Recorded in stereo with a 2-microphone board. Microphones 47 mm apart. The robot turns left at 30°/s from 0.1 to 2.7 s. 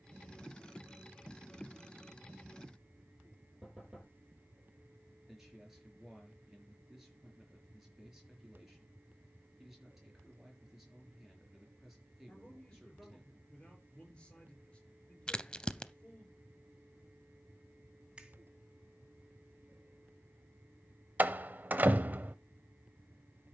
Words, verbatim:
Then she asked him why, in disappointment of his base speculation, he does not take her life with his own hand under the present favorable circumstances. Without one-sidedness.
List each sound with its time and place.
3.6 s knocking: 20° right (ahead or behind), 8 m
5.3 s a man speaking: 5° right (ahead or behind), 5.5 m
12.3 s a man speaking: 20° left (ahead or behind), 5.5 m
15.3 s a crack: 20° left (ahead or behind), 0.5 m
18.2 s a finger snap: 20° right (ahead or behind), 1.9 m
21.2 s a door slam: 40° right (ahead or behind), 0.7 m